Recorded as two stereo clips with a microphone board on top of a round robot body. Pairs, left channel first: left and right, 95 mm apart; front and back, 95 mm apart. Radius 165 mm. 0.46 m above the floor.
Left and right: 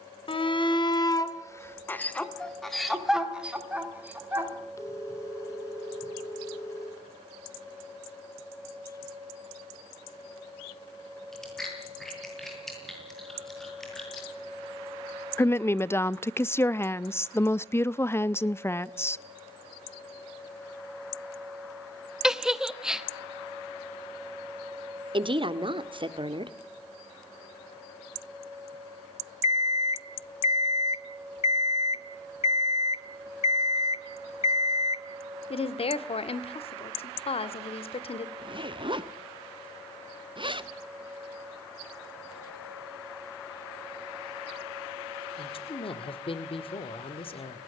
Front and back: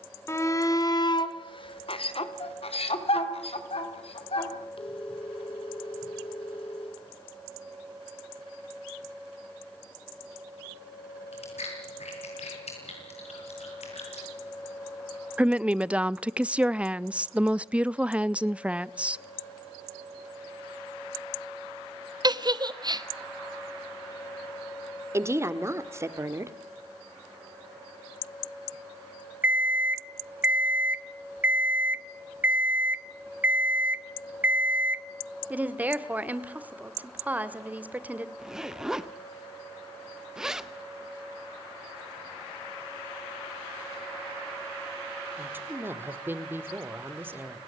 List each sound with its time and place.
0.3 s a shout: 65° left, 3.5 m; by 4.5 s 20° right, 5.5 m
4.8 s a phone ringing: 30° left, 4.5 m
11.3 s chewing: 5° left, 10 m
15.4 s a woman speaking: 115° left, 0.8 m
22.2 s a giggle: 170° right, 1.7 m
25.1 s a woman speaking: 120° right, 1.9 m
29.4 s an alarm clock: 105° left, 0.8 m
35.5 s a woman speaking: 105° left, 2.5 m
38.4 s a zipper: 95° right, 1.8 m
45.4 s a man speaking: 110° left, 2.5 m